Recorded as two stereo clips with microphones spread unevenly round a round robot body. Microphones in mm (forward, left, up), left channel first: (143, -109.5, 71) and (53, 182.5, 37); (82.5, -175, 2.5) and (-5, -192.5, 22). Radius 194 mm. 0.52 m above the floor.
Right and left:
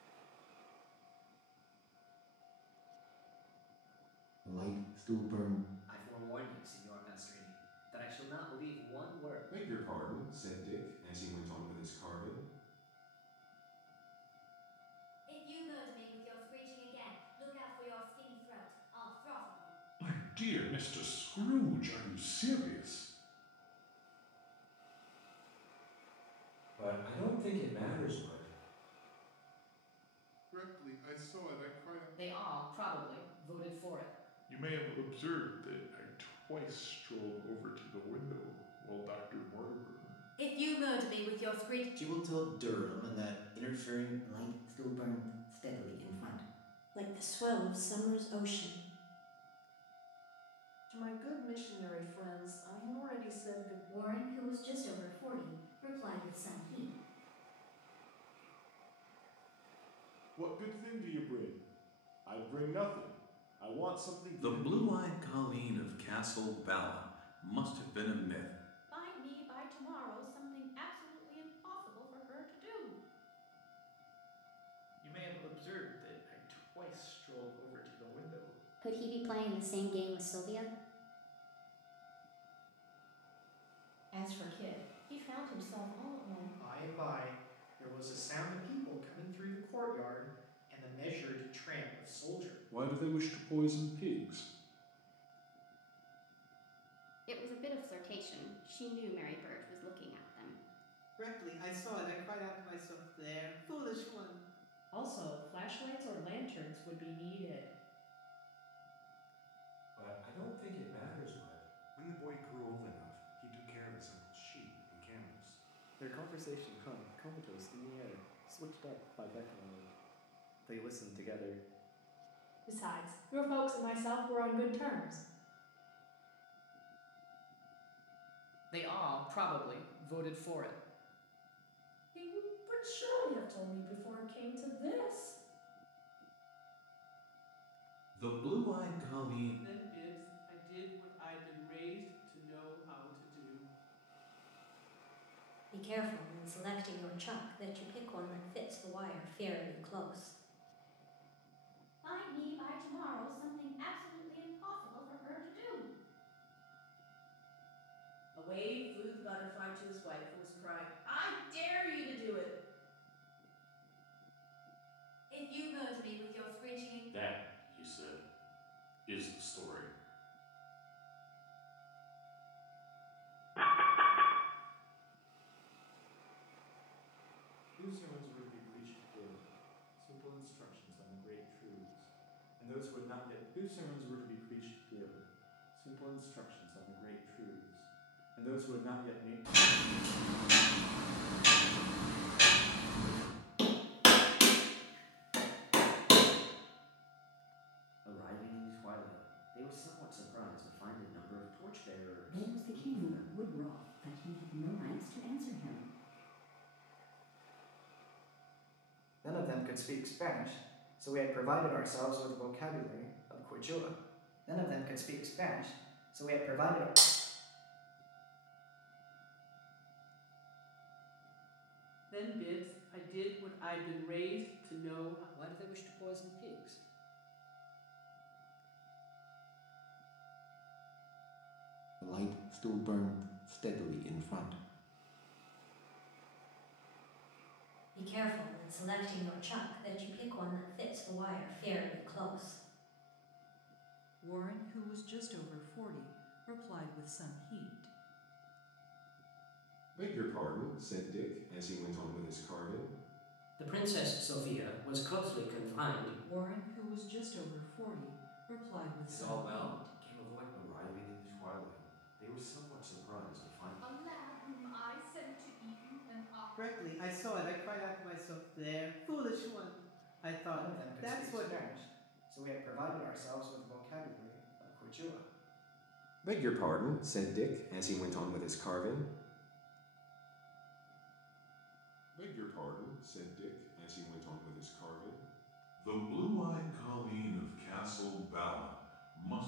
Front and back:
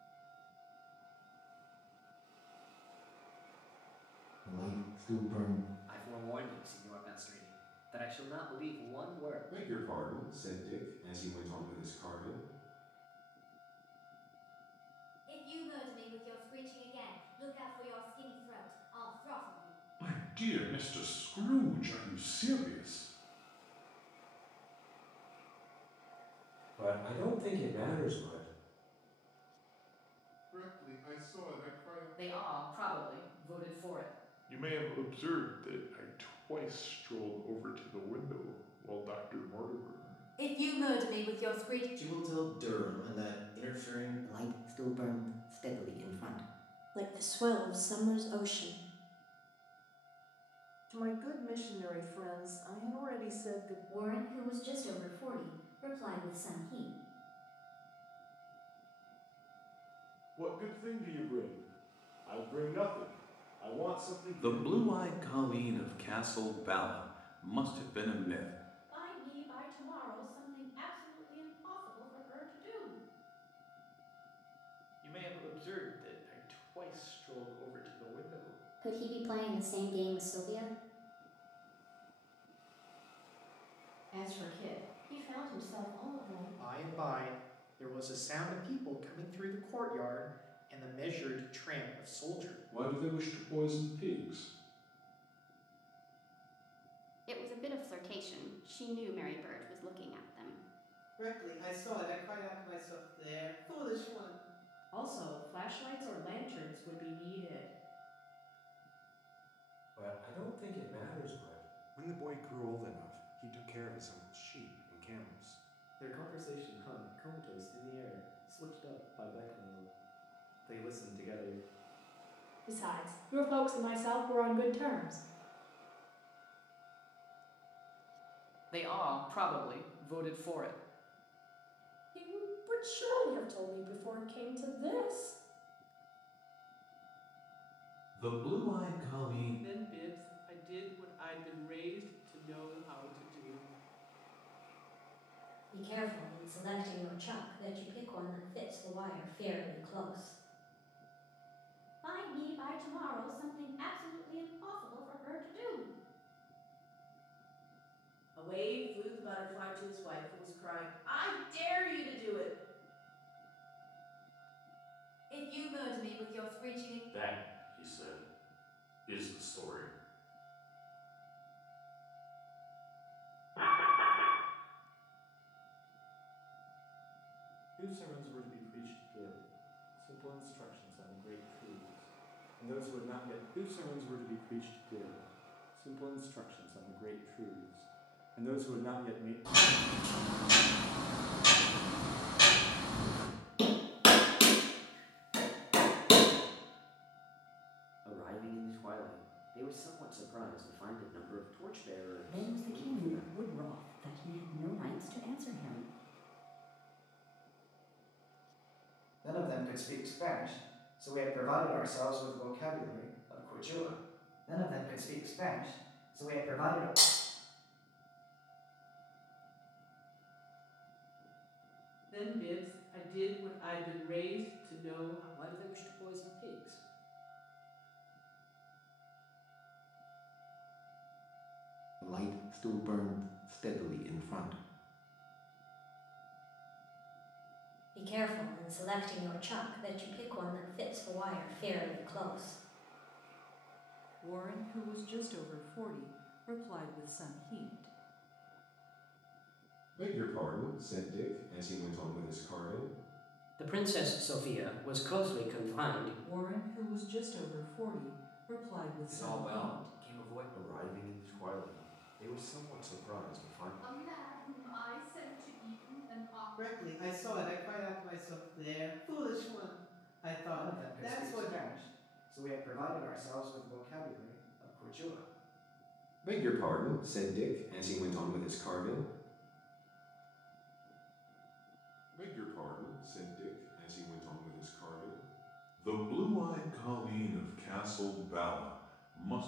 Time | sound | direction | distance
4.5 | a man speaking | 75° left | 1.4 m
5.9 | a man speaking | 85° right | 1.0 m
9.5 | a man speaking | 170° left | 1.1 m
15.3 | a woman speaking | 15° right | 2 m
20.0 | a man speaking | 20° right | 0.8 m
26.8 | a man speaking | 140° right | 1.1 m
30.5 | a man speaking | 95° left | 0.9 m
32.2 | a man speaking | 15° right | 1.1 m
34.5 | a man speaking | 40° right | 0.8 m
40.4 | a woman speaking | 25° right | 1.1 m
42.0 | a man speaking | 5° left | 1.2 m
44.2 | a man speaking | 60° right | 1.4 m
47.0 | a woman speaking | 135° right | 0.8 m
50.9 | a woman speaking | 100° right | 1.1 m
53.9 | a woman speaking | 45° right | 1.9 m
60.4 | a man speaking | 120° left | 0.7 m
64.4 | a man speaking | 40° right | 0.8 m
68.9 | a woman speaking | 20° left | 1.9 m
75.0 | a man speaking | 40° right | 1.3 m
78.8 | a woman speaking | 170° right | 0.7 m
84.1 | a woman speaking | 165° left | 0.8 m
86.6 | a man speaking | 70° right | 1.4 m
92.7 | a man speaking | 65° left | 0.7 m
97.3 | a woman speaking | 40° right | 0.7 m
101.2 | a man speaking | 5° left | 1.4 m
104.9 | a woman speaking | 10° right | 1.0 m
110.0 | a man speaking | 50° right | 2.5 m
112.0 | a man speaking | 115° right | 0.8 m
116.0 | a man speaking | 10° left | 0.8 m
122.7 | a woman speaking | 150° right | 0.8 m
128.7 | a man speaking | 30° right | 0.8 m
132.2 | a woman speaking | 130° right | 1.1 m
138.2 | a man speaking | 110° left | 1.6 m
139.6 | a woman speaking | 85° right | 1.5 m
145.7 | a woman speaking | 20° left | 1.6 m
152.0 | a woman speaking | 80° right | 1.7 m
158.4 | a woman speaking | 15° right | 1.5 m
165.3 | a woman speaking | 70° right | 2.5 m
167.1 | a man speaking | 5° right | 1.5 m
173.6 | an alarm | 20° left | 1.1 m
177.8 | a man speaking | 50° right | 1.5 m
183.6 | a man speaking | 100° right | 0.7 m
189.4 | ticking | 20° right | 2.5 m
193.6 | hammering | straight ahead | 1.4 m
198.1 | a man speaking | 85° right | 0.8 m
202.3 | a woman speaking | 90° right | 2.5 m
209.2 | a man speaking | 15° left | 1.5 m
214.5 | a man speaking | 65° left | 1.2 m
217.0 | breaking glass | 40° left | 1.0 m
222.1 | a woman speaking | 15° left | 1.3 m
225.3 | a man speaking | 20° right | 0.9 m
232.0 | a man speaking | 5° right | 0.7 m
237.9 | a woman speaking | 65° right | 2.5 m
244.2 | a woman speaking | 35° right | 0.8 m
249.9 | a man speaking | 20° left | 2.5 m
253.6 | a man speaking | 50° right | 1.3 m
256.2 | a woman speaking | 45° right | 2.5 m
259.1 | a man speaking | 35° right | 1.9 m
260.5 | a man speaking | 80° right | 2.5 m
263.8 | a woman speaking | 55° left | 1.4 m
266.6 | a man speaking | 15° left | 0.9 m
270.5 | a man speaking | 65° left | 1.4 m
276.2 | a man speaking | 10° left | 0.7 m
282.1 | a man speaking | 10° right | 0.9 m
285.8 | a man speaking | 55° right | 1.2 m